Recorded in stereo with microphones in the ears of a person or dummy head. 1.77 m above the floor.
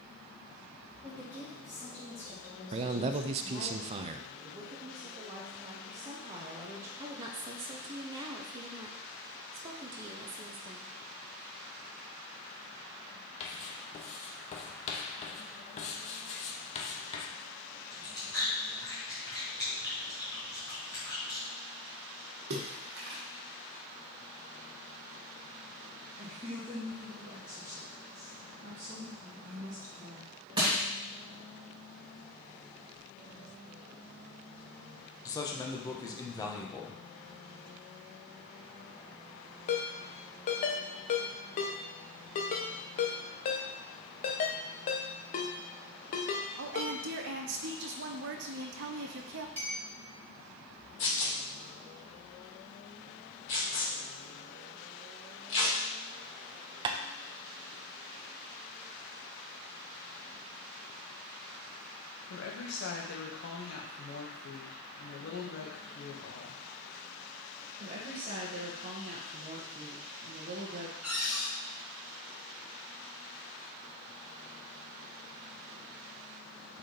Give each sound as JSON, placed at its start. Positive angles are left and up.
{"t": 1.0, "sound": "a woman speaking", "side_deg": -15, "distance_m": 2.0}
{"t": 2.7, "sound": "a man speaking", "side_deg": -35, "distance_m": 0.5}
{"t": 4.4, "sound": "a woman speaking", "side_deg": -25, "distance_m": 0.7}
{"t": 7.0, "sound": "a woman speaking", "side_deg": -25, "distance_m": 0.7}
{"t": 13.4, "sound": "writing", "side_deg": 35, "distance_m": 1.0}
{"t": 17.9, "sound": "chewing", "side_deg": 10, "distance_m": 1.7}
{"t": 22.5, "sound": "a splash", "side_deg": -65, "distance_m": 1.5}
{"t": 26.2, "sound": "a woman speaking", "side_deg": -25, "distance_m": 2.0}
{"t": 30.6, "sound": "crushing", "side_deg": -30, "distance_m": 2.0}
{"t": 35.2, "sound": "a man speaking", "side_deg": 20, "distance_m": 1.2}
{"t": 39.7, "sound": "a ringtone", "side_deg": 25, "distance_m": 0.7}
{"t": 46.6, "sound": "a woman speaking", "side_deg": -65, "distance_m": 0.8}
{"t": 49.6, "sound": "a clink", "side_deg": -15, "distance_m": 2.0}
{"t": 51.0, "sound": "tearing paper", "side_deg": 30, "distance_m": 2.0}
{"t": 56.9, "sound": "tapping", "side_deg": -30, "distance_m": 0.5}
{"t": 62.3, "sound": "a woman speaking", "side_deg": 60, "distance_m": 1.3}
{"t": 67.8, "sound": "a woman speaking", "side_deg": -45, "distance_m": 1.1}
{"t": 71.0, "sound": "a cupboard door", "side_deg": -10, "distance_m": 2.5}